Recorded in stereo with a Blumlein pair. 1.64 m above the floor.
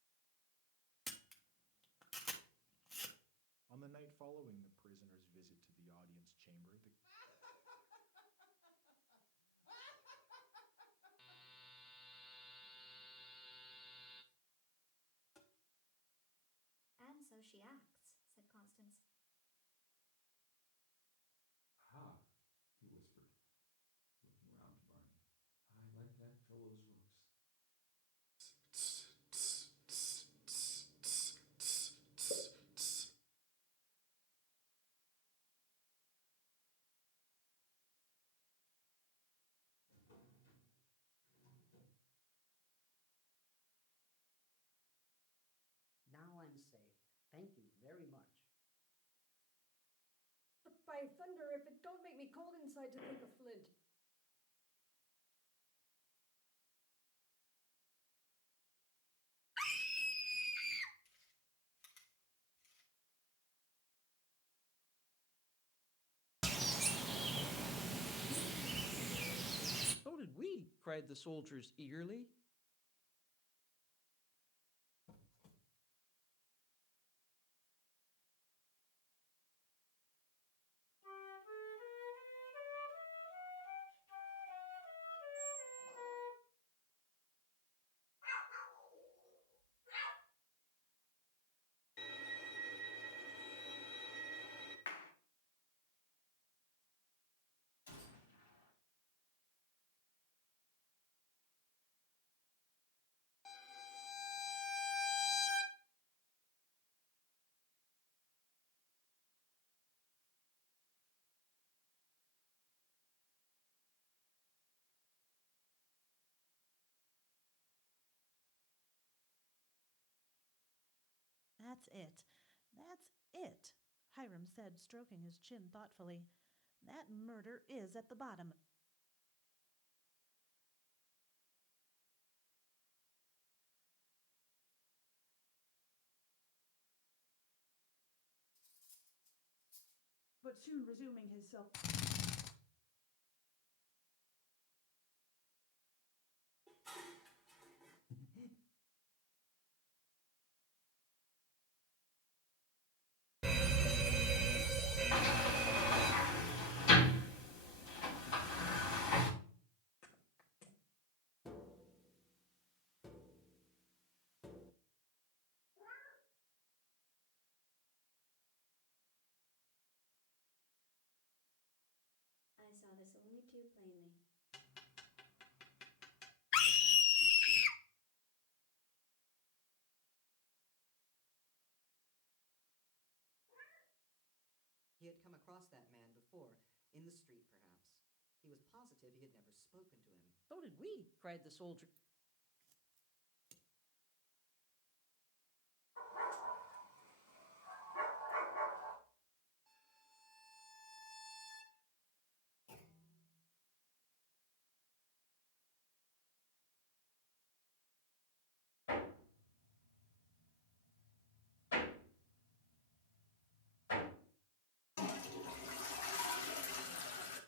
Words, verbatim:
On the night following the prisoner's visit to the audience chamber, the "And so she acts," said Constance. "Ha," he whispered, looking round to Barney. "I like that fellow's looks." "Now I'm safe. Thank you very much." "But by thunder, if it don't make me cold inside to think of Flint." "So did we," cried the soldiers eagerly. "That's it. That's it," Hiram said, stroking his chin thoughtfully. "That murder is at the bottom." But soon resuming his self... "I saw this only too plainly." He had come across that man before, in the street perhaps. He was positive he had never spoken to him. "So did we," cried the soldier.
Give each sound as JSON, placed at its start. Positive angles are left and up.
{"t": 1.1, "sound": "a camera shutter", "azimuth_deg": 5, "distance_m": 1.6}
{"t": 3.7, "sound": "a man speaking", "azimuth_deg": -45, "distance_m": 0.8}
{"t": 7.0, "sound": "laughter", "azimuth_deg": 70, "distance_m": 5.0}
{"t": 11.2, "sound": "a buzzer", "azimuth_deg": 5, "distance_m": 1.2}
{"t": 15.3, "sound": "tapping", "azimuth_deg": 20, "distance_m": 2.5}
{"t": 17.0, "sound": "a woman speaking", "azimuth_deg": 5, "distance_m": 2.5}
{"t": 21.8, "sound": "a man speaking", "azimuth_deg": 55, "distance_m": 2.0}
{"t": 28.4, "sound": "a hiss", "azimuth_deg": -30, "distance_m": 1.3}
{"t": 32.3, "sound": "a pop", "azimuth_deg": 50, "distance_m": 3.0}
{"t": 39.9, "sound": "a drawer", "azimuth_deg": 70, "distance_m": 4.5}
{"t": 46.1, "sound": "a man speaking", "azimuth_deg": 15, "distance_m": 1.5}
{"t": 50.6, "sound": "a woman speaking", "azimuth_deg": -5, "distance_m": 2.0}
{"t": 53.0, "sound": "a pop", "azimuth_deg": 50, "distance_m": 2.5}
{"t": 59.6, "sound": "a scream", "azimuth_deg": 5, "distance_m": 2.0}
{"t": 61.0, "sound": "chewing", "azimuth_deg": 40, "distance_m": 2.5}
{"t": 66.4, "sound": "a bird", "azimuth_deg": -5, "distance_m": 0.9}
{"t": 70.0, "sound": "a woman speaking", "azimuth_deg": 15, "distance_m": 0.6}
{"t": 75.1, "sound": "a squeak", "azimuth_deg": 40, "distance_m": 1.7}
{"t": 81.0, "sound": "a flute", "azimuth_deg": 65, "distance_m": 4.5}
{"t": 85.3, "sound": "a squeak", "azimuth_deg": 55, "distance_m": 4.0}
{"t": 88.2, "sound": "an explosion", "azimuth_deg": 65, "distance_m": 2.0}
{"t": 92.0, "sound": "a violin", "azimuth_deg": 40, "distance_m": 2.5}
{"t": 94.9, "sound": "a clap", "azimuth_deg": 65, "distance_m": 1.1}
{"t": 97.9, "sound": "a gunshot", "azimuth_deg": 65, "distance_m": 4.5}
{"t": 103.5, "sound": "a violin", "azimuth_deg": 20, "distance_m": 1.2}
{"t": 121.6, "sound": "a woman speaking", "azimuth_deg": -5, "distance_m": 0.6}
{"t": 138.6, "sound": "cutlery clinking", "azimuth_deg": 55, "distance_m": 3.5}
{"t": 140.4, "sound": "a woman speaking", "azimuth_deg": 50, "distance_m": 0.8}
{"t": 141.7, "sound": "a drill", "azimuth_deg": 40, "distance_m": 0.6}
{"t": 146.7, "sound": "dishes clattering", "azimuth_deg": 5, "distance_m": 2.5}
{"t": 148.1, "sound": "breathing", "azimuth_deg": 40, "distance_m": 1.2}
{"t": 153.4, "sound": "a fire alarm", "azimuth_deg": -10, "distance_m": 2.0}
{"t": 155.1, "sound": "a sliding door", "azimuth_deg": 50, "distance_m": 3.0}
{"t": 160.0, "sound": "a thud", "azimuth_deg": 45, "distance_m": 3.0}
{"t": 161.4, "sound": "tapping", "azimuth_deg": 10, "distance_m": 0.8}
{"t": 165.8, "sound": "a cat meowing", "azimuth_deg": 45, "distance_m": 3.0}
{"t": 172.6, "sound": "a woman speaking", "azimuth_deg": 65, "distance_m": 3.5}
{"t": 174.5, "sound": "ticking", "azimuth_deg": 30, "distance_m": 2.0}
{"t": 176.5, "sound": "a scream", "azimuth_deg": 40, "distance_m": 0.6}
{"t": 183.5, "sound": "a cat meowing", "azimuth_deg": 60, "distance_m": 4.5}
{"t": 185.0, "sound": "a man speaking", "azimuth_deg": -15, "distance_m": 1.6}
{"t": 190.5, "sound": "a woman speaking", "azimuth_deg": -5, "distance_m": 0.8}
{"t": 192.0, "sound": "scissors", "azimuth_deg": -40, "distance_m": 1.0}
{"t": 196.0, "sound": "a dog barking", "azimuth_deg": 70, "distance_m": 4.0}
{"t": 199.7, "sound": "a violin", "azimuth_deg": 5, "distance_m": 1.6}
{"t": 202.7, "sound": "a clunk", "azimuth_deg": 60, "distance_m": 3.0}
{"t": 208.9, "sound": "hammering", "azimuth_deg": 65, "distance_m": 4.5}
{"t": 215.0, "sound": "a toilet flushing", "azimuth_deg": 60, "distance_m": 1.3}